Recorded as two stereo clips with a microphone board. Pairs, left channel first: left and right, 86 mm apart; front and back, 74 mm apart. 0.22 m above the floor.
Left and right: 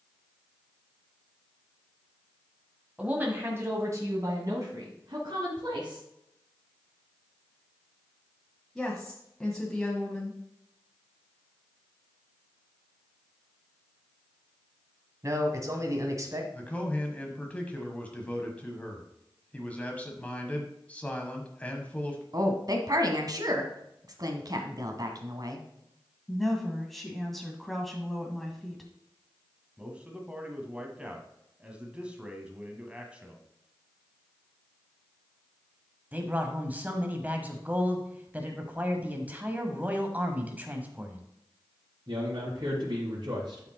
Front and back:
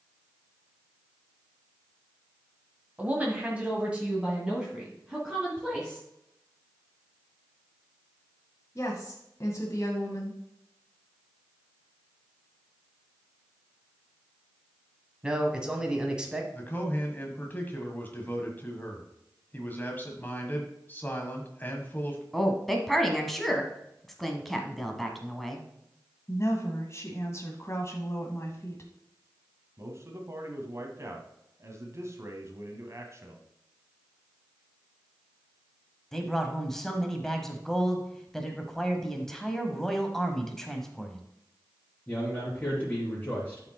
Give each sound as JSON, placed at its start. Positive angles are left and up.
{"t": 3.0, "sound": "a woman speaking", "azimuth_deg": -145, "distance_m": 1.7}
{"t": 8.8, "sound": "a woman speaking", "azimuth_deg": 10, "distance_m": 1.6}
{"t": 15.2, "sound": "a man speaking", "azimuth_deg": -105, "distance_m": 1.7}
{"t": 16.5, "sound": "a man speaking", "azimuth_deg": 35, "distance_m": 1.5}
{"t": 22.3, "sound": "a woman speaking", "azimuth_deg": -85, "distance_m": 1.4}
{"t": 26.3, "sound": "a woman speaking", "azimuth_deg": 0, "distance_m": 1.8}
{"t": 29.8, "sound": "a man speaking", "azimuth_deg": -160, "distance_m": 1.5}
{"t": 36.1, "sound": "a man speaking", "azimuth_deg": -75, "distance_m": 1.2}
{"t": 42.1, "sound": "a man speaking", "azimuth_deg": -65, "distance_m": 3.5}